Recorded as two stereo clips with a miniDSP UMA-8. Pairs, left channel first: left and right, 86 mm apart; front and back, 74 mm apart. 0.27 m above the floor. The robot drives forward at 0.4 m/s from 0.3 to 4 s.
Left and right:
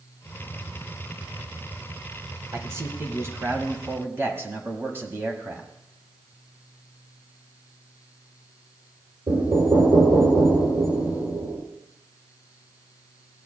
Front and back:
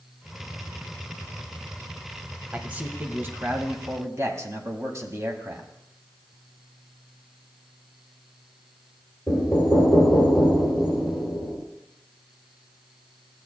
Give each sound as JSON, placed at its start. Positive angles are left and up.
{"t": 2.5, "sound": "a man speaking", "azimuth_deg": -115, "distance_m": 1.2}
{"t": 9.3, "sound": "knocking", "azimuth_deg": -85, "distance_m": 4.0}